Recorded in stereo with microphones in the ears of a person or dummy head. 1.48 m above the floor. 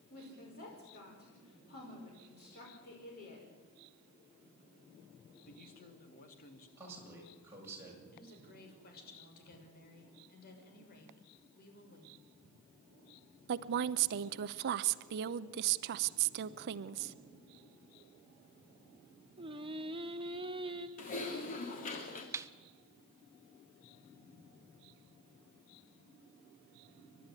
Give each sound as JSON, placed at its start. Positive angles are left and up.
{"t": 0.1, "sound": "a woman speaking", "side_deg": 55, "distance_m": 4.5}
{"t": 5.4, "sound": "a man speaking", "side_deg": 50, "distance_m": 2.5}
{"t": 6.8, "sound": "a man speaking", "side_deg": -15, "distance_m": 8.5}
{"t": 8.1, "sound": "a woman speaking", "side_deg": 55, "distance_m": 6.5}
{"t": 13.5, "sound": "a woman speaking", "side_deg": -60, "distance_m": 0.7}
{"t": 19.4, "sound": "singing", "side_deg": -25, "distance_m": 1.1}
{"t": 21.0, "sound": "typing on a keyboard", "side_deg": 45, "distance_m": 3.0}
{"t": 22.3, "sound": "a snare drum", "side_deg": -15, "distance_m": 1.0}